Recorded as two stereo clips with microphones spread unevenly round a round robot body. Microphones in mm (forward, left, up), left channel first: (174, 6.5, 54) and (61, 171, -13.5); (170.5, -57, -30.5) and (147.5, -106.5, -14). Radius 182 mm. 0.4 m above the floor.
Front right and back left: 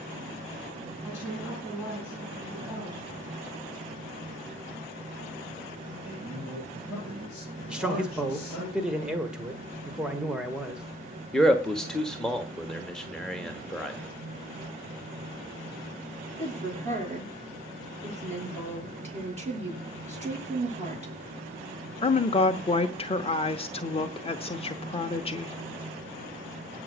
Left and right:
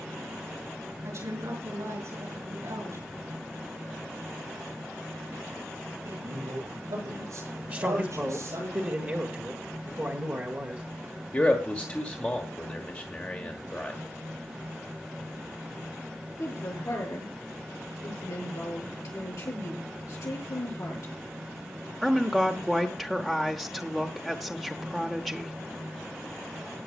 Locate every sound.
1.0 s a woman speaking: 160° right, 5 m; by 3.0 s 155° right, 6 m
6.0 s a man speaking: 155° right, 9.5 m
7.7 s a man speaking: 170° left, 1.4 m
11.3 s a man speaking: 55° left, 1.3 m
16.4 s a woman speaking: 70° left, 8 m
22.0 s a woman speaking: 15° left, 0.9 m